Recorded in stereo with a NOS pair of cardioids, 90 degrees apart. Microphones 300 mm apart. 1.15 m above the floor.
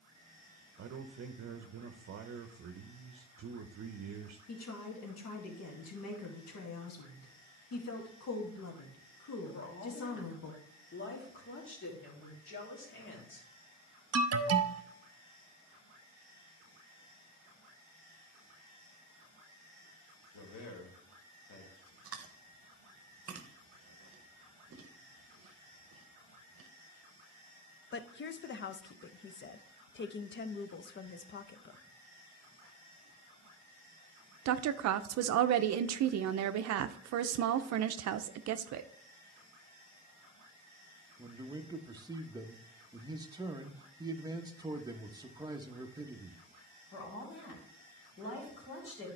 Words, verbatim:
I don't think there's been a fire for these two or three years. He tried and tried again to make her betray Osmond. He felt cold-blooded, cruel, dishonorable. Life clutched at him with jealous hands. So there, thanks. But here's for the housekeeping, he said, taking ten rubles from his pocketbook. Doctor Crofts was already entreating on their behalf for a small furnished house at Guestwick. When Derewinka perceived them, in his turn, he advanced toward them with surprising rapidity. For all that, life clutched at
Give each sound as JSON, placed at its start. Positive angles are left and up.
{"t": 0.8, "sound": "a man speaking", "azimuth_deg": -55, "distance_m": 0.8}
{"t": 4.5, "sound": "a woman speaking", "azimuth_deg": 65, "distance_m": 2.0}
{"t": 9.5, "sound": "a woman speaking", "azimuth_deg": 40, "distance_m": 3.0}
{"t": 14.1, "sound": "an alarm", "azimuth_deg": -55, "distance_m": 1.0}
{"t": 20.3, "sound": "a man speaking", "azimuth_deg": 70, "distance_m": 2.5}
{"t": 22.1, "sound": "chewing", "azimuth_deg": -50, "distance_m": 1.0}
{"t": 27.9, "sound": "a woman speaking", "azimuth_deg": 35, "distance_m": 0.8}
{"t": 34.5, "sound": "a woman speaking", "azimuth_deg": -65, "distance_m": 0.5}
{"t": 41.2, "sound": "a man speaking", "azimuth_deg": -15, "distance_m": 0.9}
{"t": 46.9, "sound": "a woman speaking", "azimuth_deg": 50, "distance_m": 4.0}